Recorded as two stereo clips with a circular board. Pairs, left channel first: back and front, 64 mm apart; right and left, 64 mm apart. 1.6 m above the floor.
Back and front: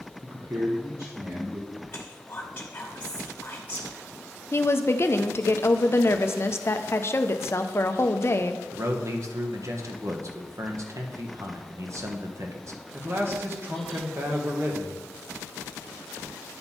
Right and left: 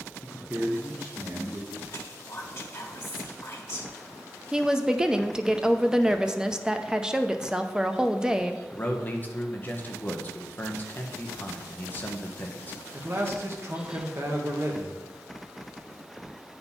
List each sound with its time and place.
0.2 s a man speaking: 5° left, 1.0 m; by 1.8 s 50° left, 1.7 m
1.9 s whispering: 120° right, 1.7 m
4.5 s a woman speaking: 160° left, 0.6 m
8.7 s a man speaking: 30° right, 1.2 m
12.9 s a man speaking: 45° left, 1.6 m